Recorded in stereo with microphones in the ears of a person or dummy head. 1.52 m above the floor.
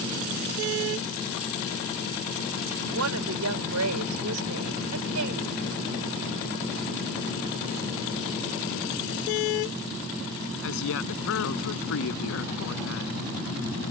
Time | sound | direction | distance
2.9 | a woman speaking | 90° right | ?
10.6 | a woman speaking | 65° left (ahead or behind) | ?